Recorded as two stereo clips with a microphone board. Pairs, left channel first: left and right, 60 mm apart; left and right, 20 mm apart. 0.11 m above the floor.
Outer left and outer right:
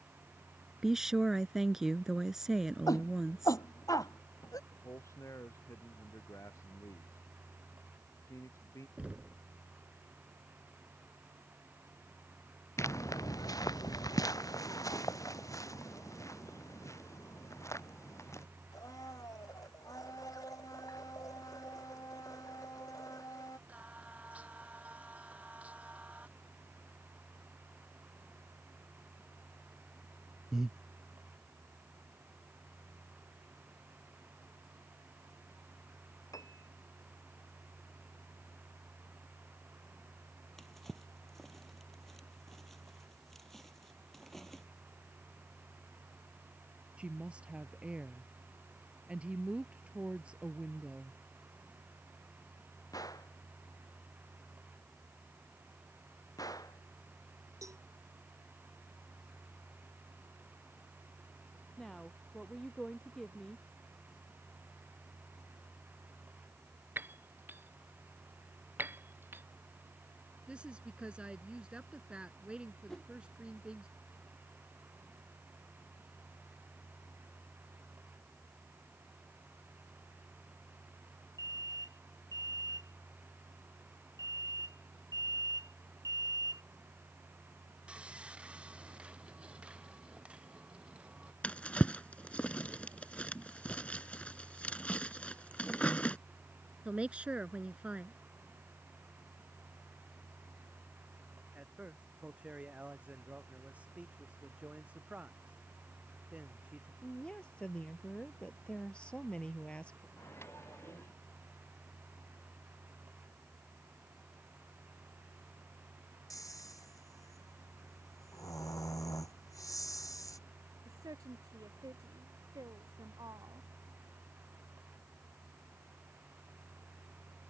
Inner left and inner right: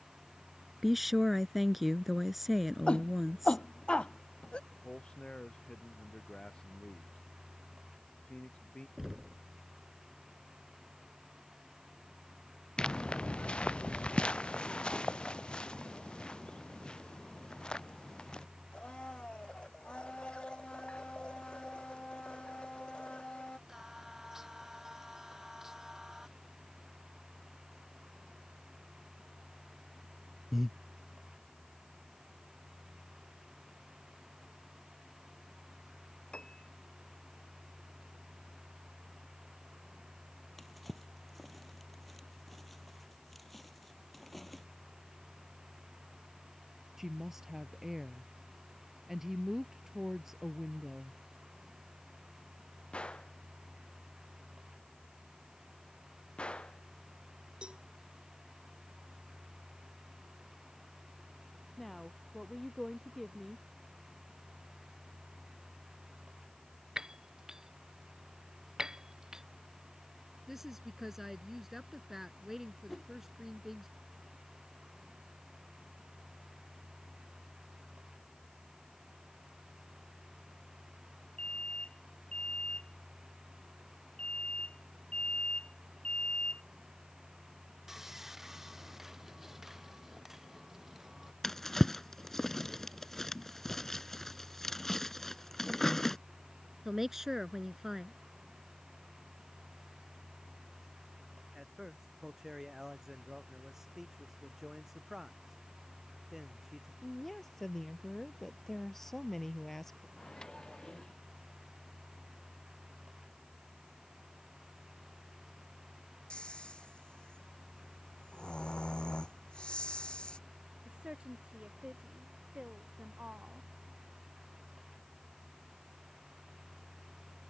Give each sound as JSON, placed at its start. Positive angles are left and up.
{"t": 0.8, "sound": "a woman speaking", "side_deg": -10}
{"t": 2.9, "sound": "a shout", "side_deg": 75}
{"t": 4.7, "sound": "a man speaking", "side_deg": 55}
{"t": 9.0, "sound": "knocking", "side_deg": -20}
{"t": 12.8, "sound": "footsteps", "side_deg": 50}
{"t": 18.7, "sound": "a blender", "side_deg": 70}
{"t": 23.7, "sound": "singing", "side_deg": -25}
{"t": 30.5, "sound": "breathing", "side_deg": -10}
{"t": 36.3, "sound": "a piano", "side_deg": 70}
{"t": 40.6, "sound": "a drawer", "side_deg": 5}
{"t": 47.0, "sound": "a woman speaking", "side_deg": -20}
{"t": 52.9, "sound": "a gunshot", "side_deg": 80}
{"t": 57.6, "sound": "a cowbell", "side_deg": -60}
{"t": 61.8, "sound": "a woman speaking", "side_deg": 10}
{"t": 67.0, "sound": "breaking glass", "side_deg": -35}
{"t": 70.5, "sound": "a woman speaking", "side_deg": -20}
{"t": 72.9, "sound": "a whoosh", "side_deg": 10}
{"t": 81.4, "sound": "an alarm", "side_deg": 75}
{"t": 87.9, "sound": "sawing", "side_deg": -20}
{"t": 91.4, "sound": "a drawer", "side_deg": 20}
{"t": 96.8, "sound": "a woman speaking", "side_deg": -20}
{"t": 101.5, "sound": "a man speaking", "side_deg": -20}
{"t": 107.0, "sound": "a woman speaking", "side_deg": 20}
{"t": 110.2, "sound": "a microwave", "side_deg": 45}
{"t": 116.3, "sound": "snoring", "side_deg": 65}
{"t": 120.8, "sound": "a woman speaking", "side_deg": -85}